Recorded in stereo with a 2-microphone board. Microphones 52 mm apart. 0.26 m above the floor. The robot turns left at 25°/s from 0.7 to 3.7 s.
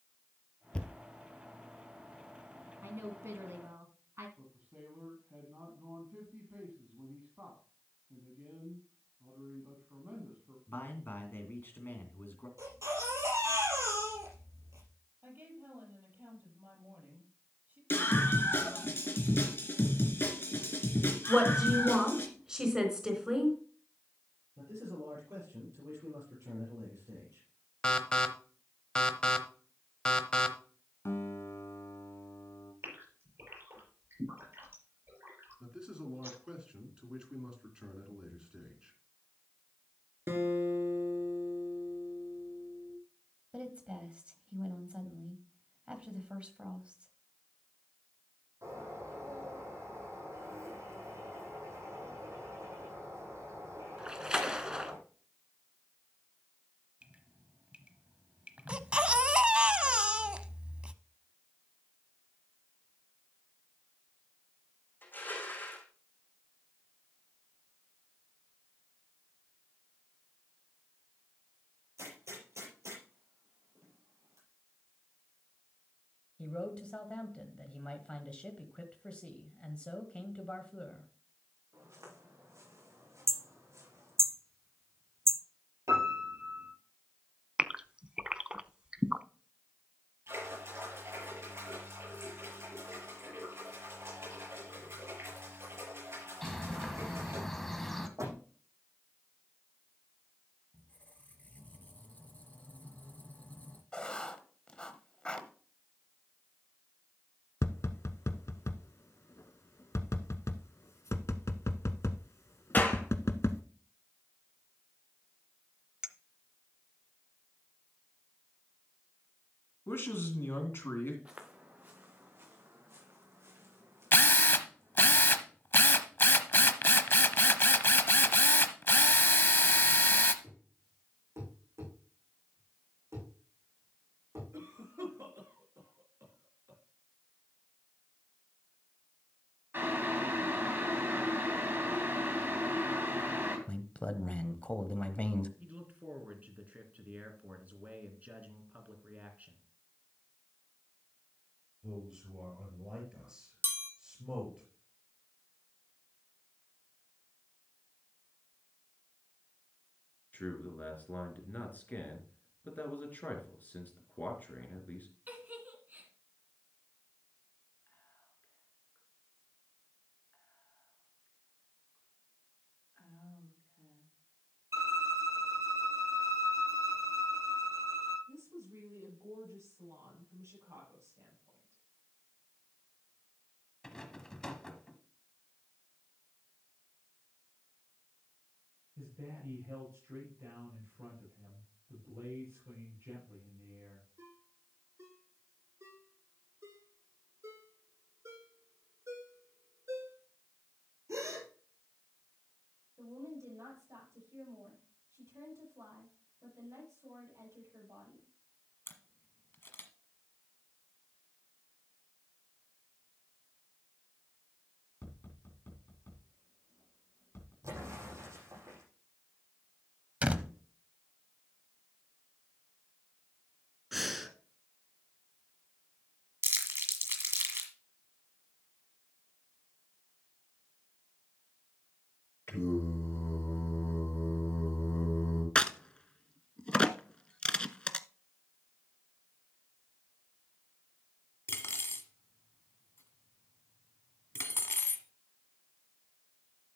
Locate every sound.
0.7 s a thud: 20° left (ahead or behind), 1.1 m; by 0.9 s 15° left (ahead or behind), 1.1 m
2.8 s a woman speaking: 55° right (ahead or behind), 2.5 m; by 4.3 s 60° right (ahead or behind), 2.5 m
4.4 s a man speaking: 40° right (ahead or behind), 2 m
10.7 s a man speaking: 45° left (ahead or behind), 2.5 m
12.6 s a baby crying: 80° right, 4 m
15.2 s a woman speaking: 40° right (ahead or behind), 5.5 m
17.9 s a scream: 45° left (ahead or behind), 3 m
21.3 s a woman speaking: 15° right (ahead or behind), 3.5 m
24.6 s a man speaking: 70° right (ahead or behind), 6 m
27.8 s an alarm: 20° left (ahead or behind), 1.0 m
31.1 s a guitar: 60° left (ahead or behind), 1.6 m
32.8 s a gasp: 55° right (ahead or behind), 6.5 m
35.6 s a man speaking: 15° right (ahead or behind), 3.5 m
40.3 s a guitar: 50° right (ahead or behind), 2.5 m
43.5 s a woman speaking: 25° right (ahead or behind), 1.6 m
48.6 s a bird: 80° right, 7.5 m
54.0 s a splash: 15° right (ahead or behind), 1.3 m
57.0 s dripping: 25° right (ahead or behind), 1.0 m
58.7 s a baby crying: 25° right (ahead or behind), 0.5 m
65.0 s crushing: 40° left (ahead or behind), 3.5 m
72.0 s a gunshot: 70° right (ahead or behind), 6.5 m
76.4 s a man speaking: 25° left (ahead or behind), 1.3 m
81.7 s footsteps: 75° right (ahead or behind), 5 m
83.3 s hammering: 65° right (ahead or behind), 0.8 m
85.9 s a piano: 75° right (ahead or behind), 5.5 m
87.6 s a gasp: 20° right (ahead or behind), 0.5 m
90.3 s a splash: 60° right (ahead or behind), 6.5 m
96.4 s a bird: 5° left (ahead or behind), 1.8 m
98.2 s a door slam: 80° right, 7 m
100.7 s a squeak: 35° left (ahead or behind), 1.4 m
103.9 s writing: 20° left (ahead or behind), 1.1 m
107.6 s tapping: 75° left (ahead or behind), 0.8 m
112.7 s a clap: 40° left (ahead or behind), 3 m
116.0 s a clink: 20° right (ahead or behind), 0.8 m
119.9 s a man speaking: 50° left (ahead or behind), 2.5 m
121.2 s footsteps: 25° right (ahead or behind), 1.9 m; by 125.1 s 65° right (ahead or behind), 7.5 m
124.1 s a drill: 45° left (ahead or behind), 0.8 m
130.4 s a thud: 80° right, 6 m
134.5 s a cough: 70° right (ahead or behind), 4 m
139.7 s boiling: 45° right (ahead or behind), 2 m
143.7 s a man speaking: 25° left (ahead or behind), 1.0 m
145.6 s a man speaking: 30° right (ahead or behind), 2.5 m
151.8 s a man speaking: 15° right (ahead or behind), 4 m
153.6 s a chime: 45° right (ahead or behind), 1.7 m
160.3 s a man speaking: 35° left (ahead or behind), 3 m
165.3 s a giggle: 40° right (ahead or behind), 2.5 m
167.9 s whispering: 55° left (ahead or behind), 4 m
174.7 s a violin: 70° right (ahead or behind), 2 m
178.3 s a woman speaking: 70° right (ahead or behind), 7 m
183.8 s a rattle: 15° left (ahead or behind), 1.2 m
189.0 s a man speaking: 70° right (ahead or behind), 6 m
194.2 s a ringtone: 65° right (ahead or behind), 7.5 m
201.1 s a gasp: 80° right, 2 m
203.0 s a woman speaking: 70° right (ahead or behind), 7.5 m
208.9 s a camera shutter: 50° left (ahead or behind), 1.2 m
215.0 s tapping: 60° left (ahead or behind), 2.5 m
217.6 s an explosion: 85° right, 6.5 m
220.2 s a door slam: 30° right (ahead or behind), 0.7 m
223.9 s breathing: 5° right (ahead or behind), 1.2 m
226.4 s crumpling: 50° right (ahead or behind), 1.9 m
232.5 s singing: 55° left (ahead or behind), 4 m
235.6 s a crack: 20° left (ahead or behind), 0.5 m
241.5 s cutlery clinking: 50° left (ahead or behind), 1.1 m